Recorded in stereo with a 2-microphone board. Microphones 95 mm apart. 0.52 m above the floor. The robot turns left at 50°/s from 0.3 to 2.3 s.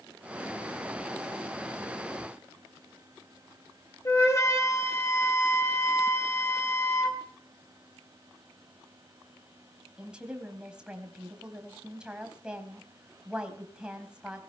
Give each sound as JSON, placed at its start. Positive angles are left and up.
{"t": 4.0, "sound": "a flute", "side_deg": 30, "distance_m": 2.5}
{"t": 10.0, "sound": "a woman speaking", "side_deg": -10, "distance_m": 3.0}